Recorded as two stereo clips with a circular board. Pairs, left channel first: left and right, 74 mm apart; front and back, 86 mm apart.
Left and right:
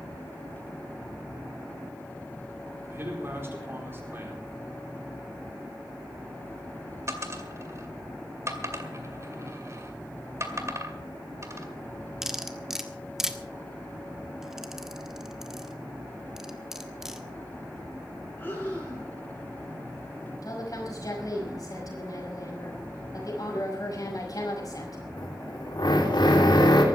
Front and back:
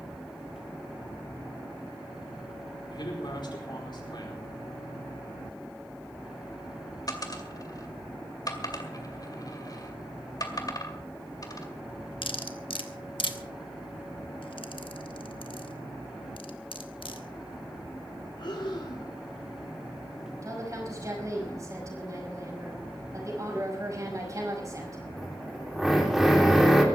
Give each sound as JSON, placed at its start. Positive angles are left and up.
{"t": 2.9, "sound": "a man speaking", "azimuth_deg": -30, "distance_m": 4.0}
{"t": 7.1, "sound": "a dropped coin", "azimuth_deg": -45, "distance_m": 2.0}
{"t": 12.2, "sound": "cutlery clinking", "azimuth_deg": -5, "distance_m": 1.3}
{"t": 18.4, "sound": "breathing", "azimuth_deg": 30, "distance_m": 6.5}
{"t": 20.4, "sound": "a woman speaking", "azimuth_deg": 125, "distance_m": 5.5}
{"t": 25.2, "sound": "a drill", "azimuth_deg": 90, "distance_m": 3.5}